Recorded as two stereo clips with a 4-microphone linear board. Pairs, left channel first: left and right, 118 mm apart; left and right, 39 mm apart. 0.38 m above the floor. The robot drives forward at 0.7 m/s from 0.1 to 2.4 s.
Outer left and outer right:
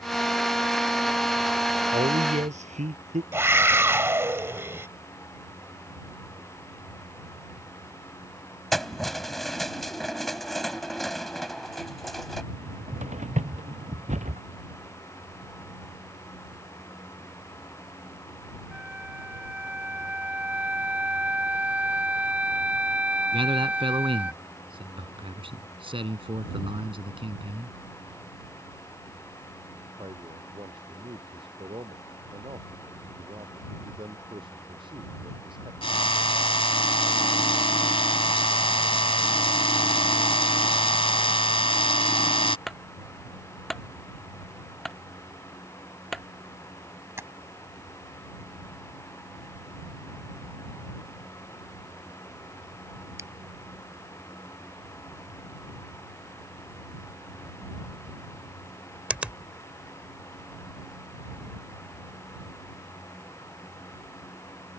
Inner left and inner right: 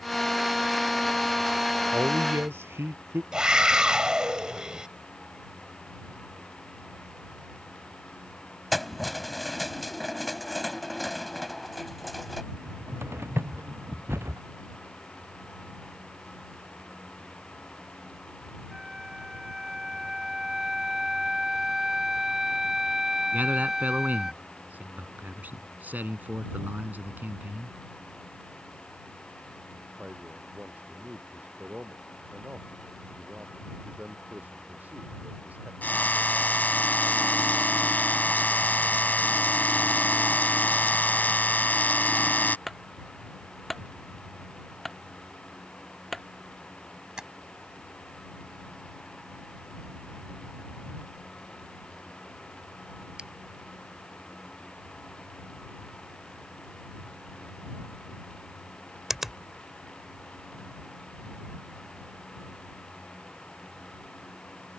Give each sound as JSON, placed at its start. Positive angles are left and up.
{"t": 1.9, "sound": "a man speaking", "side_deg": -80}
{"t": 3.3, "sound": "a scream", "side_deg": -20}
{"t": 8.7, "sound": "keys jangling", "side_deg": 0}
{"t": 12.5, "sound": "a cupboard door", "side_deg": -85}
{"t": 18.7, "sound": "a flute", "side_deg": -15}
{"t": 23.3, "sound": "a man speaking", "side_deg": -50}
{"t": 30.0, "sound": "a man speaking", "side_deg": -40}
{"t": 35.8, "sound": "a drill", "side_deg": 50}
{"t": 42.7, "sound": "a clunk", "side_deg": 5}
{"t": 47.2, "sound": "tapping", "side_deg": -20}
{"t": 53.2, "sound": "scissors", "side_deg": -25}
{"t": 59.1, "sound": "a finger snap", "side_deg": -10}